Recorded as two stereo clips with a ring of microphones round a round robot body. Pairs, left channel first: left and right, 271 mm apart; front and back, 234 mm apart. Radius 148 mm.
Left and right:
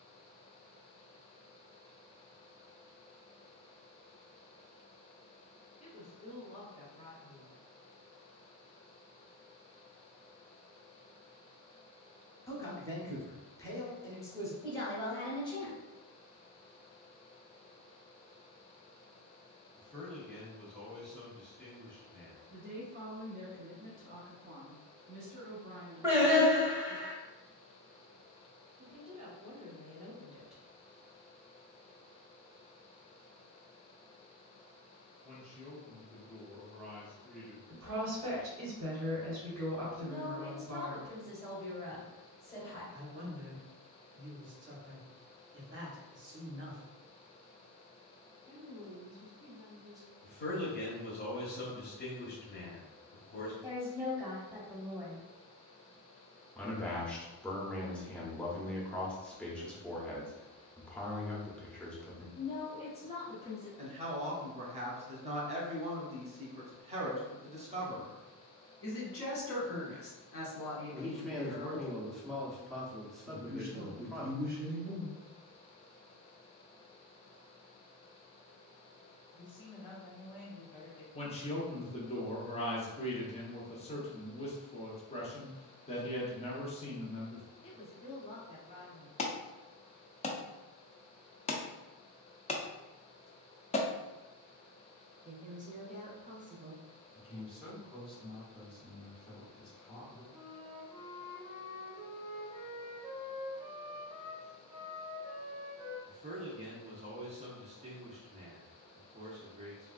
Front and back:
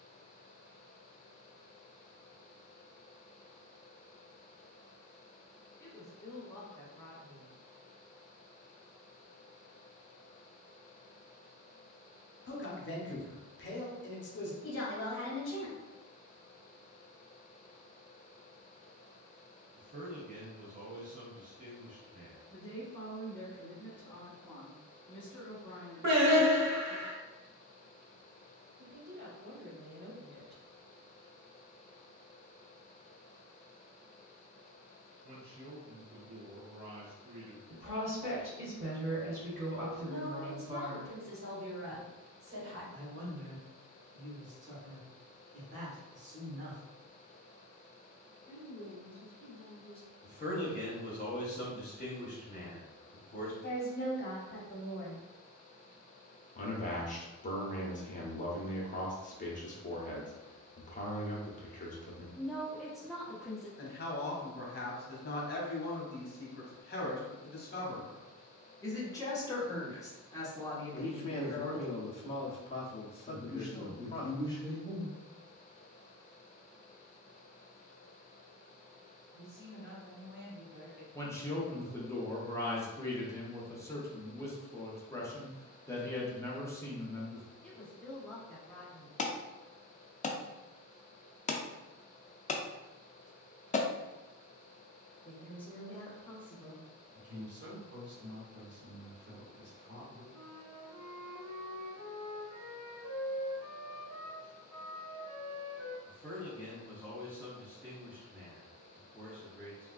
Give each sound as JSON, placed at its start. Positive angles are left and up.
{"t": 5.8, "sound": "a woman speaking", "azimuth_deg": 60, "distance_m": 0.9}
{"t": 12.5, "sound": "a man speaking", "azimuth_deg": 15, "distance_m": 1.0}
{"t": 14.6, "sound": "a woman speaking", "azimuth_deg": 5, "distance_m": 1.0}
{"t": 19.7, "sound": "a man speaking", "azimuth_deg": 175, "distance_m": 1.1}
{"t": 22.5, "sound": "a woman speaking", "azimuth_deg": -75, "distance_m": 1.1}
{"t": 26.0, "sound": "singing", "azimuth_deg": -170, "distance_m": 0.9}
{"t": 28.8, "sound": "a woman speaking", "azimuth_deg": -150, "distance_m": 1.3}
{"t": 35.2, "sound": "a man speaking", "azimuth_deg": -175, "distance_m": 0.9}
{"t": 37.7, "sound": "a woman speaking", "azimuth_deg": -115, "distance_m": 1.4}
{"t": 40.0, "sound": "a woman speaking", "azimuth_deg": 165, "distance_m": 1.7}
{"t": 42.9, "sound": "a man speaking", "azimuth_deg": -130, "distance_m": 1.0}
{"t": 48.5, "sound": "a woman speaking", "azimuth_deg": -30, "distance_m": 1.0}
{"t": 50.2, "sound": "a man speaking", "azimuth_deg": 50, "distance_m": 0.9}
{"t": 53.6, "sound": "a woman speaking", "azimuth_deg": -10, "distance_m": 1.1}
{"t": 56.5, "sound": "a man speaking", "azimuth_deg": 5, "distance_m": 0.9}
{"t": 62.4, "sound": "a woman speaking", "azimuth_deg": 95, "distance_m": 0.7}
{"t": 63.8, "sound": "a man speaking", "azimuth_deg": -30, "distance_m": 0.9}
{"t": 68.8, "sound": "a woman speaking", "azimuth_deg": 75, "distance_m": 1.2}
{"t": 70.9, "sound": "a man speaking", "azimuth_deg": 5, "distance_m": 0.7}
{"t": 73.3, "sound": "a man speaking", "azimuth_deg": -65, "distance_m": 0.9}
{"t": 79.3, "sound": "a woman speaking", "azimuth_deg": 155, "distance_m": 1.4}
{"t": 81.1, "sound": "a man speaking", "azimuth_deg": 65, "distance_m": 1.0}
{"t": 87.6, "sound": "a woman speaking", "azimuth_deg": 75, "distance_m": 0.8}
{"t": 89.2, "sound": "an alarm", "azimuth_deg": 40, "distance_m": 0.5}
{"t": 95.2, "sound": "a woman speaking", "azimuth_deg": -75, "distance_m": 0.8}
{"t": 97.2, "sound": "a man speaking", "azimuth_deg": 155, "distance_m": 1.4}
{"t": 100.3, "sound": "a flute", "azimuth_deg": -165, "distance_m": 0.9}
{"t": 106.1, "sound": "a man speaking", "azimuth_deg": -110, "distance_m": 0.7}